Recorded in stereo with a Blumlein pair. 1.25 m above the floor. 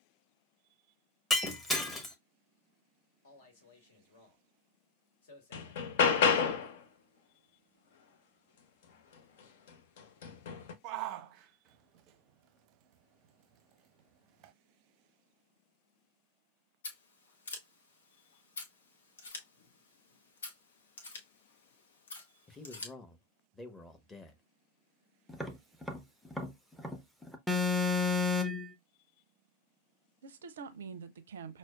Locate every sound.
1.3 s breaking glass: 10° left, 1.0 m
3.2 s a man speaking: 60° left, 1.7 m
5.5 s hammering: 55° left, 0.6 m
10.8 s a shout: 40° right, 0.6 m
16.8 s scissors: 70° left, 0.9 m
22.5 s a man speaking: 10° left, 0.9 m
25.3 s tapping: 5° right, 0.6 m
27.5 s an alarm: 5° right, 0.6 m
30.2 s a woman speaking: 60° right, 0.5 m